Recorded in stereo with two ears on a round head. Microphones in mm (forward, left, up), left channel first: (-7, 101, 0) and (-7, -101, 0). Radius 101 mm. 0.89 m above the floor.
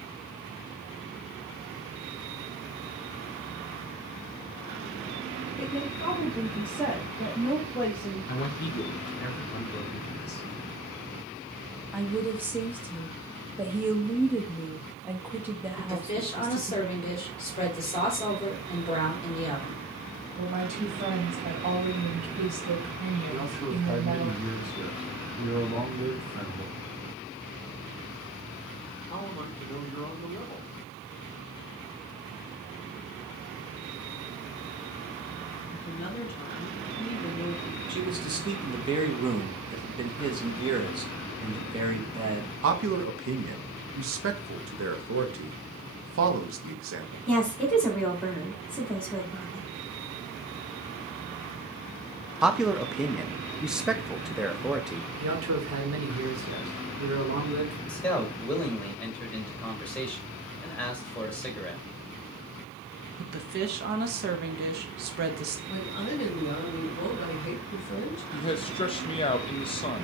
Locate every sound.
5.6 s a woman speaking: 10° left (ahead or behind), 1.5 m
8.3 s a man speaking: 45° left (ahead or behind), 1.0 m
11.9 s a woman speaking: 10° right (ahead or behind), 0.8 m
15.8 s a woman speaking: 25° left (ahead or behind), 2.5 m
20.4 s a woman speaking: 40° right (ahead or behind), 1.7 m
23.3 s a man speaking: 5° right (ahead or behind), 1.3 m
29.1 s a man speaking: centre (ahead or behind), 2 m
35.7 s a woman speaking: 25° left (ahead or behind), 1.2 m
37.9 s a man speaking: 20° right (ahead or behind), 1.1 m
42.6 s a man speaking: 60° right (ahead or behind), 0.8 m
47.3 s a woman speaking: 5° left (ahead or behind), 2 m
52.4 s a man speaking: 5° right (ahead or behind), 0.5 m
55.2 s a man speaking: 65° right (ahead or behind), 1.8 m
57.9 s a man speaking: 5° left (ahead or behind), 1.4 m
63.2 s a woman speaking: 45° right (ahead or behind), 0.9 m
65.7 s a woman speaking: 30° left (ahead or behind), 1.3 m
68.3 s a man speaking: 25° left (ahead or behind), 0.5 m